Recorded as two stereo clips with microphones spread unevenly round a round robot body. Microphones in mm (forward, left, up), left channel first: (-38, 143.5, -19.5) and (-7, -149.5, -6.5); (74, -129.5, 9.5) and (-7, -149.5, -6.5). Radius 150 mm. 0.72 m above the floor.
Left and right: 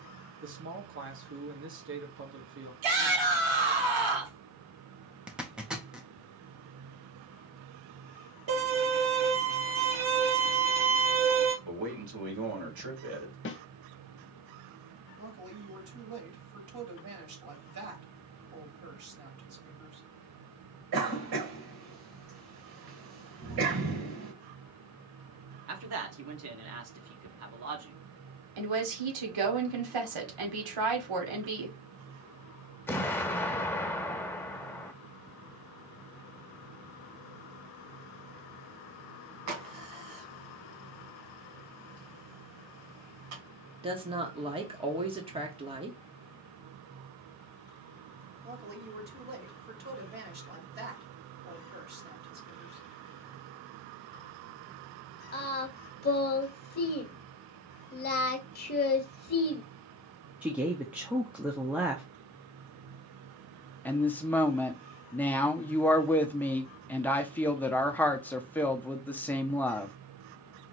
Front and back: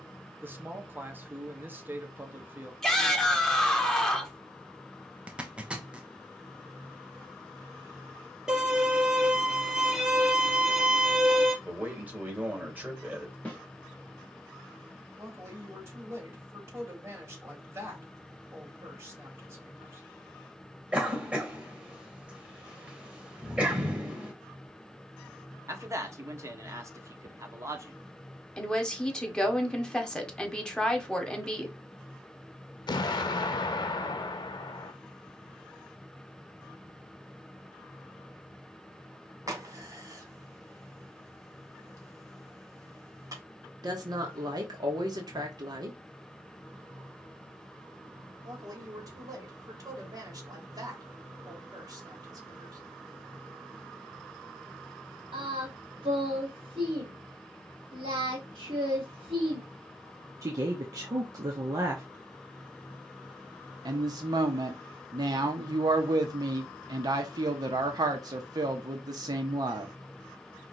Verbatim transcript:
The small class who, in this state of public feel... Get off! But wait until we go on our trip, Ed. Luckily, you were too late, for Toga vanished like that. Old Hirsch snapped his fingers. After that, he went in and asked if he could have a lodging. And was he to go and confess it, and be tried for it, and be... Does not like always attract like? Luckily, you were too late, for Toga vanished like that. Old Hirsch snapped his fingers. Impossible. L'attractive. She gave a choked little laugh. And this moment, now you are with me, and I feel that our hearts are filled with the same love.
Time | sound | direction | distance
0.4 | a man speaking | 120° right | 1.2 m
2.8 | a shout | 75° right | 2 m
5.3 | a zipper | 175° right | 0.6 m
8.5 | a violin | 85° right | 3.5 m
11.7 | a man speaking | 95° right | 3 m
13.4 | a snare drum | 95° left | 0.7 m
15.2 | a woman speaking | 110° right | 4 m
20.9 | a cough | 95° right | 3 m
25.7 | a man speaking | 120° right | 1.4 m
28.6 | a woman speaking | 70° right | 1.6 m
32.9 | an explosion | 10° left | 0.6 m
39.5 | a crack | 115° right | 2 m
43.8 | a woman speaking | 155° right | 1.3 m
48.4 | a woman speaking | 140° right | 2.5 m
55.3 | singing | 155° left | 1.2 m
60.4 | a woman speaking | 170° right | 0.7 m
63.9 | a woman speaking | straight behind | 0.8 m